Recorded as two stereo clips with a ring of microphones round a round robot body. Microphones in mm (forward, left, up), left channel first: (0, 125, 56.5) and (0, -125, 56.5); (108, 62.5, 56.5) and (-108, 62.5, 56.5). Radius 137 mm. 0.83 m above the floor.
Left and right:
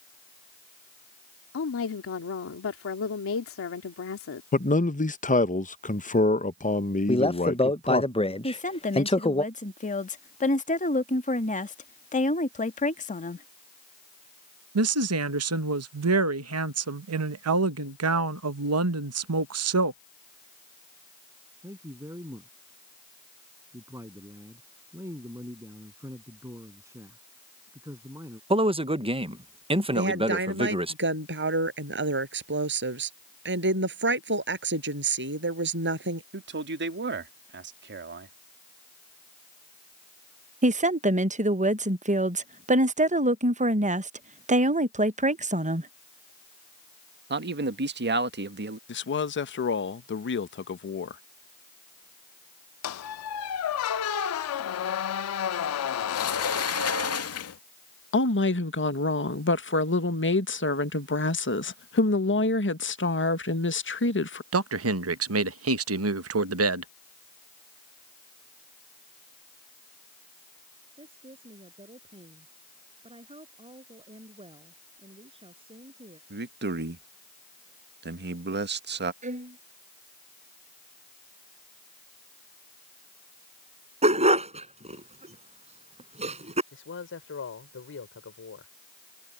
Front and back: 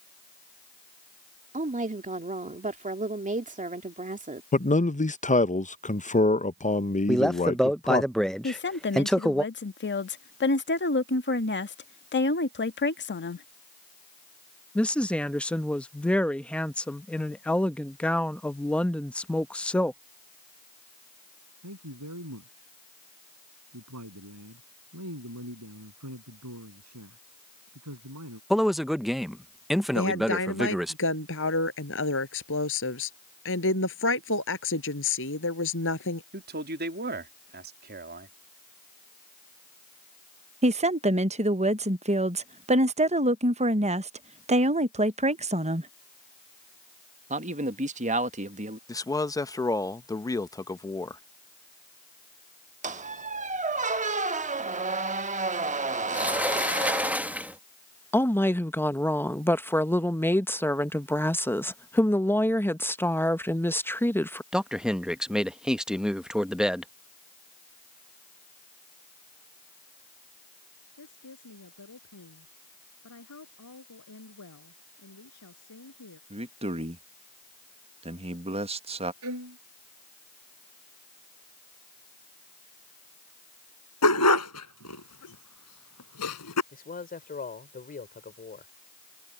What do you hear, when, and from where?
1.5 s a woman speaking: 125° left
4.5 s a man speaking: 45° left
7.1 s a man speaking: 85° left
8.4 s a woman speaking: 30° left
14.8 s a woman speaking: 85° right
21.6 s a man speaking: 170° right
28.5 s a man speaking: 90° right
29.9 s a woman speaking: 40° right
36.3 s a man speaking: 135° right
40.6 s a woman speaking: 135° right
47.3 s a man speaking: 130° right
48.9 s a man speaking: 70° left
52.8 s a squeak: 120° left
56.1 s a sliding door: 95° left
58.1 s a woman speaking: 75° left
64.5 s a man speaking: 95° right
71.0 s a woman speaking: 20° right
76.3 s a man speaking: 125° right
79.2 s a violin: 150° right
84.0 s a dog barking: 25° right
86.7 s a man speaking: 50° left